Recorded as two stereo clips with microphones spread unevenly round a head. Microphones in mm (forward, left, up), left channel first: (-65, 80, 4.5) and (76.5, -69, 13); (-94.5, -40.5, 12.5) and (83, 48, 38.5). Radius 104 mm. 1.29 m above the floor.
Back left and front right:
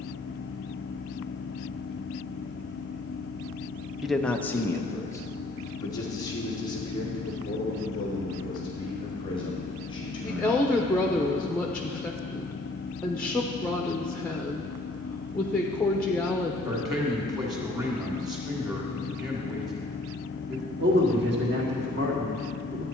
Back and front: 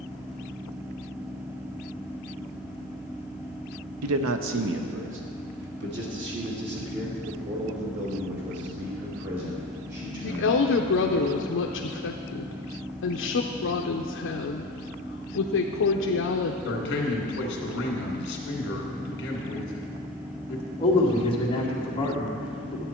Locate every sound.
4.0 s a man speaking: 40° left, 0.6 m; by 11.2 s 65° left, 6 m
10.2 s a woman speaking: 145° right, 0.7 m
16.6 s a man speaking: 120° right, 2 m
20.8 s a man speaking: 90° right, 2 m